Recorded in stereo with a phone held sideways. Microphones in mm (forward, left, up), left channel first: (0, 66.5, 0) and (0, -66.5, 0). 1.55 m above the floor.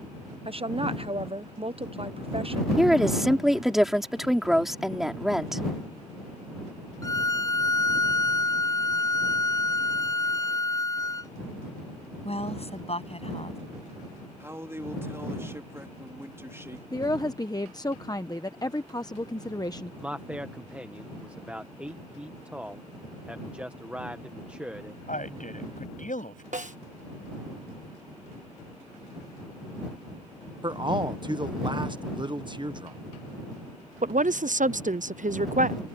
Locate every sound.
0.5 s a woman speaking: 45° right (ahead or behind)
2.8 s a woman speaking: centre (ahead or behind)
7.0 s a violin: 25° left (ahead or behind)
12.2 s a woman speaking: 50° left (ahead or behind)
14.4 s a man speaking: 20° right (ahead or behind)
16.9 s a woman speaking: 30° left (ahead or behind)
20.0 s a man speaking: 10° right (ahead or behind)
25.1 s a man speaking: 75° left (ahead or behind)
26.5 s a snare drum: 70° right (ahead or behind)
30.6 s a man speaking: 35° right (ahead or behind)
34.0 s a woman speaking: 75° right (ahead or behind)